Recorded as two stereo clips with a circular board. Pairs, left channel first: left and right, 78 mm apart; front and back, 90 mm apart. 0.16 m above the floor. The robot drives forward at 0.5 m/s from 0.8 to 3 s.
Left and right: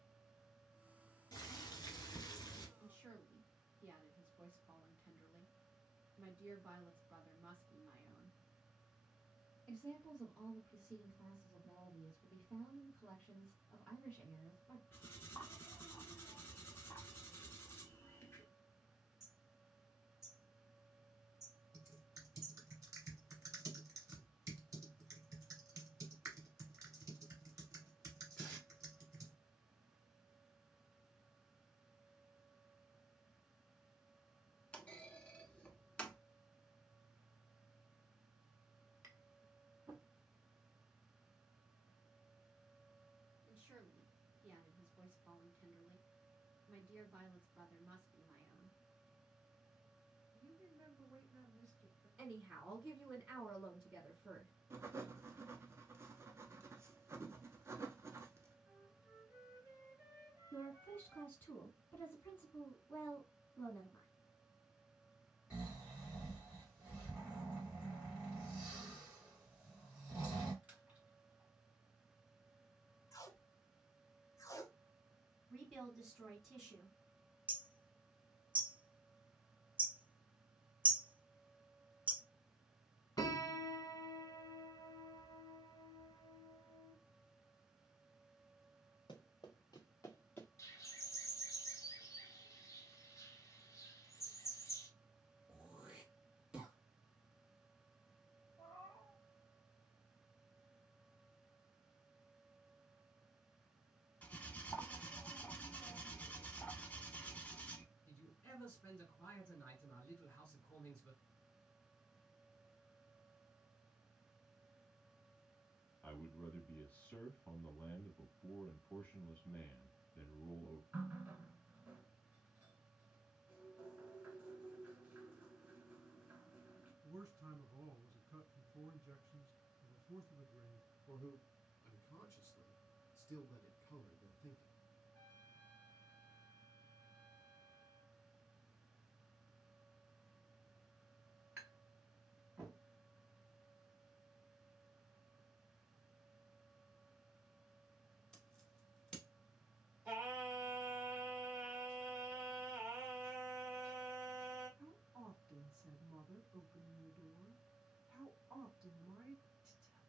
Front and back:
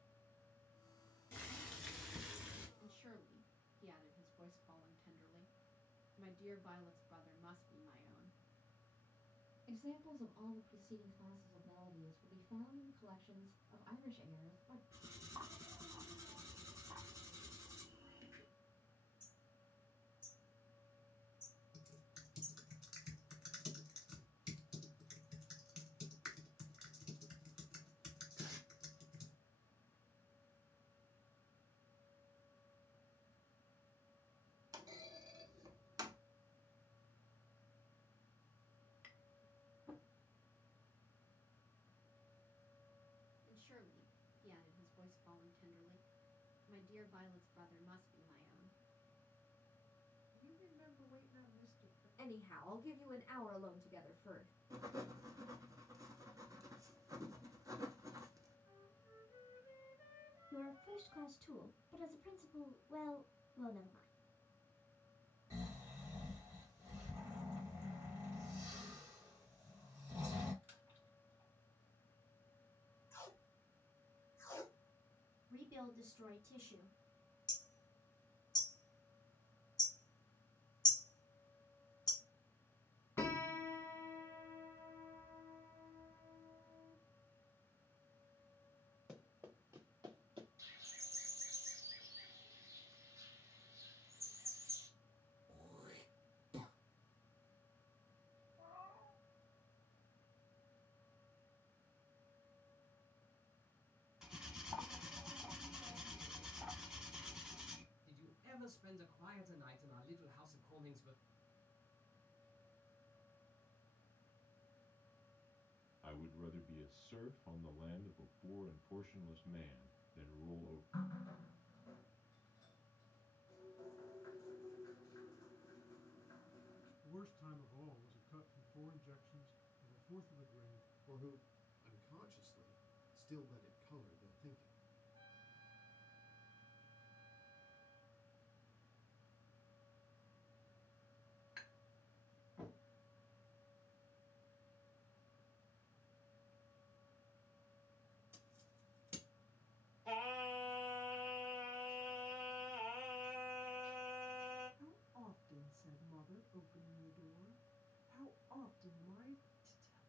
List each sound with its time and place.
1.3 s boiling: 65° left, 1.1 m; by 2.7 s 110° left, 1.0 m
2.8 s a woman speaking: 100° right, 1.1 m; by 8.4 s 115° right, 1.1 m
9.7 s a woman speaking: 165° left, 1.5 m
14.9 s cutlery clinking: 140° left, 0.9 m
19.2 s hammering: straight behind, 1.8 m
21.7 s typing on a keyboard: 100° right, 1.3 m
28.4 s tape being pulled: 160° left, 2 m
34.7 s a clunk: 160° left, 0.6 m
39.0 s tapping: 125° right, 0.7 m
43.4 s a woman speaking: 140° right, 1.1 m
50.3 s a woman speaking: 130° right, 2 m
52.2 s a woman speaking: 20° right, 1.2 m
54.7 s writing: 140° right, 0.6 m
58.6 s a flute: 130° right, 2 m
60.5 s a woman speaking: 75° left, 1.3 m
65.5 s snoring: 165° right, 2.0 m
70.6 s a splash: 150° right, 1.8 m
73.1 s tape being pulled: 55° left, 0.5 m
75.5 s a woman speaking: straight behind, 1.7 m
77.5 s hammering: 25° right, 0.5 m
83.2 s a piano: 65° left, 0.6 m
89.1 s running footsteps: 90° left, 1.1 m; by 90.5 s 160° left, 1.0 m
90.6 s a bird: 130° left, 0.7 m
95.5 s throat clearing: 170° right, 1.0 m
98.6 s a cat meowing: 165° left, 1.5 m
104.2 s cutlery clinking: 115° left, 0.6 m
108.1 s a man speaking: 165° left, 2.5 m
116.0 s a man speaking: 75° left, 1.0 m
120.9 s a running tap: 40° right, 1.1 m
127.0 s a man speaking: 75° right, 1.2 m
131.1 s a man speaking: 100° left, 1.5 m
135.1 s a trumpet: 160° left, 1.2 m
141.6 s tapping: 115° right, 1.7 m
148.3 s scissors: 160° left, 1.0 m
150.1 s singing: 110° right, 1.2 m
154.8 s a woman speaking: 170° right, 1.4 m